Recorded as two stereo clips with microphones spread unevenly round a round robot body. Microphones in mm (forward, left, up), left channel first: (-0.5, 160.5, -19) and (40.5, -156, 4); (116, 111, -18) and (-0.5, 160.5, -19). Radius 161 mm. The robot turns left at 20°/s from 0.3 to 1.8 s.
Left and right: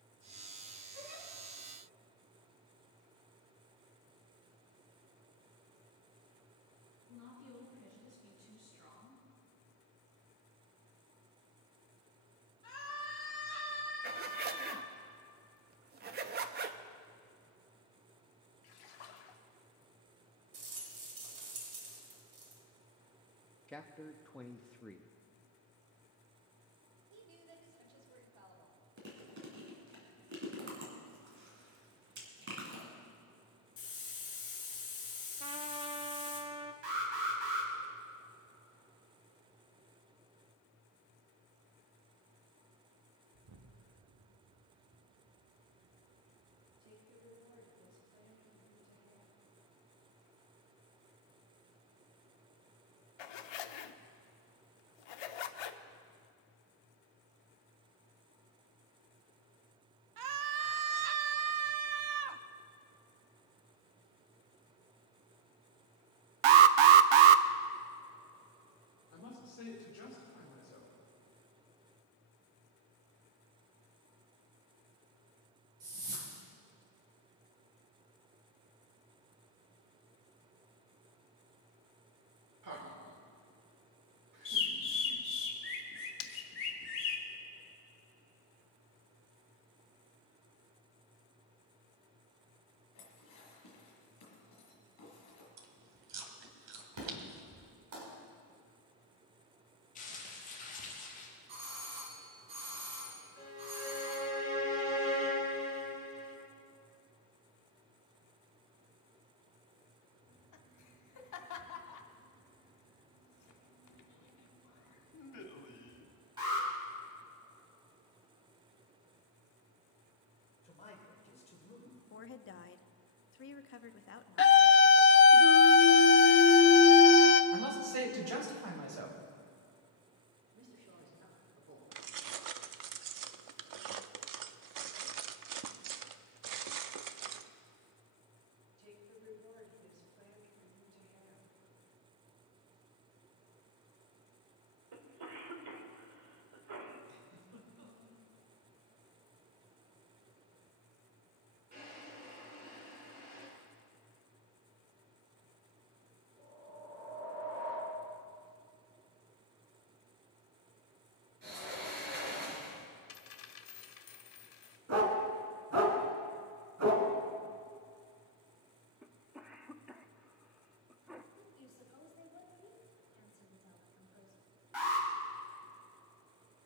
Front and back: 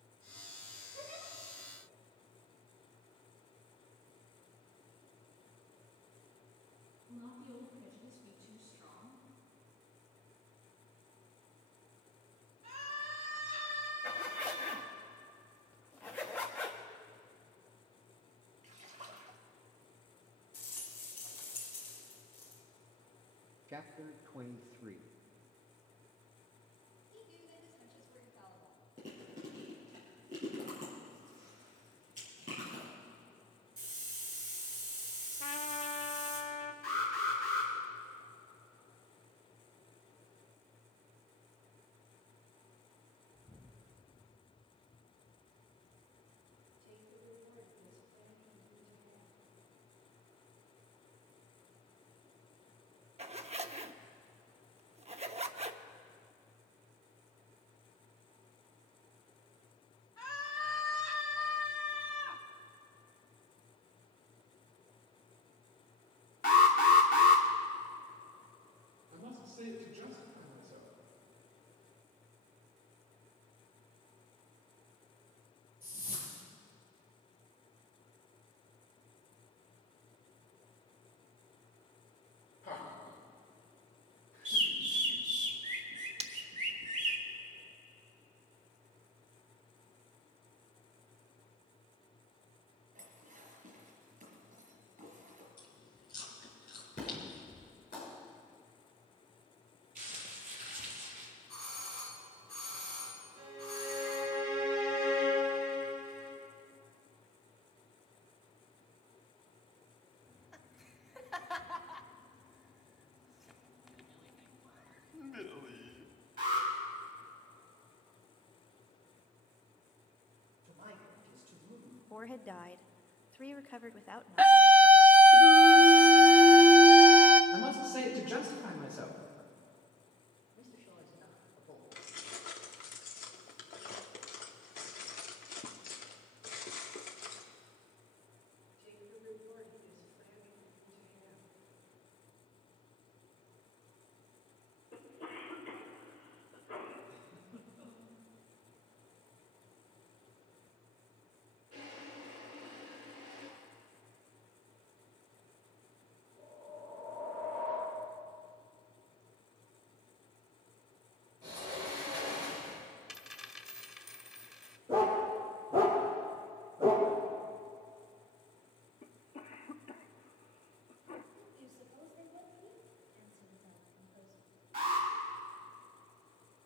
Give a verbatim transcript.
Will not the old prejudice be too strong? Chapter twenty-three. He knew that his hunches were infallible. Take the reward, discipline, and use it again. Say it to justify myself. Ha! Billy. To my is to move. Four had died. Three recovered without knowledge. I must say it to justify myself. Mister Shaw is not a bull. Take the reward he is planning to him.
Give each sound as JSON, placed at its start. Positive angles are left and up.
{"t": 0.9, "sound": "a giggle", "azimuth_deg": -145, "distance_m": 3.5}
{"t": 7.1, "sound": "a woman speaking", "azimuth_deg": -130, "distance_m": 3.5}
{"t": 12.6, "sound": "a scream", "azimuth_deg": 175, "distance_m": 4.5}
{"t": 14.0, "sound": "a zipper", "azimuth_deg": -80, "distance_m": 0.6}
{"t": 18.6, "sound": "a splash", "azimuth_deg": 120, "distance_m": 1.2}
{"t": 20.5, "sound": "a rattle", "azimuth_deg": -55, "distance_m": 3.5}
{"t": 23.7, "sound": "a man speaking", "azimuth_deg": 170, "distance_m": 0.5}
{"t": 27.1, "sound": "a woman speaking", "azimuth_deg": -75, "distance_m": 2.5}
{"t": 29.0, "sound": "chewing", "azimuth_deg": -140, "distance_m": 2.5}
{"t": 33.8, "sound": "a hiss", "azimuth_deg": 165, "distance_m": 4.0}
{"t": 35.4, "sound": "a trumpet", "azimuth_deg": -10, "distance_m": 0.7}
{"t": 36.8, "sound": "an alarm", "azimuth_deg": -80, "distance_m": 4.0}
{"t": 43.3, "sound": "an explosion", "azimuth_deg": -95, "distance_m": 0.6}
{"t": 46.8, "sound": "a woman speaking", "azimuth_deg": -160, "distance_m": 5.0}
{"t": 53.2, "sound": "a zipper", "azimuth_deg": 115, "distance_m": 0.8}
{"t": 60.2, "sound": "a scream", "azimuth_deg": -95, "distance_m": 0.7}
{"t": 66.4, "sound": "an alarm", "azimuth_deg": -75, "distance_m": 0.7}
{"t": 69.1, "sound": "a man speaking", "azimuth_deg": 150, "distance_m": 3.0}
{"t": 75.8, "sound": "a whoosh", "azimuth_deg": -120, "distance_m": 5.5}
{"t": 82.6, "sound": "laughter", "azimuth_deg": -50, "distance_m": 2.5}
{"t": 84.5, "sound": "a bird", "azimuth_deg": 145, "distance_m": 1.9}
{"t": 86.2, "sound": "breaking glass", "azimuth_deg": 115, "distance_m": 1.1}
{"t": 93.0, "sound": "dishes clattering", "azimuth_deg": 145, "distance_m": 4.0}
{"t": 95.6, "sound": "chewing", "azimuth_deg": -65, "distance_m": 1.8}
{"t": 97.0, "sound": "an explosion", "azimuth_deg": -85, "distance_m": 6.0}
{"t": 100.0, "sound": "crumpling", "azimuth_deg": 165, "distance_m": 3.5}
{"t": 101.5, "sound": "a doorbell", "azimuth_deg": -85, "distance_m": 7.0}
{"t": 103.4, "sound": "a violin", "azimuth_deg": -135, "distance_m": 5.5}
{"t": 110.3, "sound": "laughter", "azimuth_deg": 70, "distance_m": 1.7}
{"t": 116.4, "sound": "an alarm", "azimuth_deg": -160, "distance_m": 4.0}
{"t": 120.6, "sound": "a man speaking", "azimuth_deg": 170, "distance_m": 2.5}
{"t": 122.1, "sound": "a woman speaking", "azimuth_deg": 55, "distance_m": 0.7}
{"t": 124.4, "sound": "a scream", "azimuth_deg": 90, "distance_m": 0.7}
{"t": 127.5, "sound": "a man speaking", "azimuth_deg": -110, "distance_m": 3.0}
{"t": 130.5, "sound": "a man speaking", "azimuth_deg": -35, "distance_m": 2.5}
{"t": 131.9, "sound": "keys jangling", "azimuth_deg": -50, "distance_m": 0.6}
{"t": 138.8, "sound": "a woman speaking", "azimuth_deg": -70, "distance_m": 4.0}
{"t": 144.9, "sound": "a cough", "azimuth_deg": -75, "distance_m": 2.5}
{"t": 147.1, "sound": "a giggle", "azimuth_deg": -120, "distance_m": 2.0}
{"t": 151.7, "sound": "a drawer", "azimuth_deg": -150, "distance_m": 4.0}
{"t": 156.4, "sound": "a whoosh", "azimuth_deg": -95, "distance_m": 6.5}
{"t": 161.4, "sound": "a sliding door", "azimuth_deg": -145, "distance_m": 4.0}
{"t": 163.1, "sound": "a dropped coin", "azimuth_deg": 70, "distance_m": 1.3}
{"t": 164.9, "sound": "a dog barking", "azimuth_deg": -130, "distance_m": 2.0}
{"t": 169.0, "sound": "a cough", "azimuth_deg": 10, "distance_m": 0.9}
{"t": 171.3, "sound": "a woman speaking", "azimuth_deg": 150, "distance_m": 4.0}
{"t": 174.7, "sound": "an alarm", "azimuth_deg": -170, "distance_m": 4.0}